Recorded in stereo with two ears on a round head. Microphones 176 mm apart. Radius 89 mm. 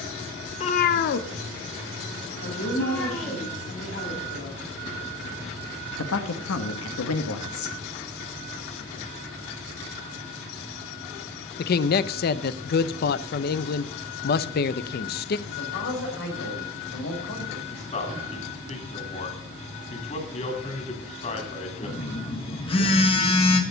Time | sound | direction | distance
0.5 | a cat meowing | 25° left (ahead or behind) | 1.2 m
2.4 | a woman speaking | 60° left (ahead or behind) | 5.5 m
5.9 | a man speaking | 75° left (ahead or behind) | 1.2 m
11.6 | a man speaking | 45° left (ahead or behind) | 0.5 m
15.5 | a man speaking | 65° left (ahead or behind) | 4.5 m
17.7 | a man speaking | 35° left (ahead or behind) | 3.5 m
21.8 | a phone buzzing | 25° left (ahead or behind) | 1.5 m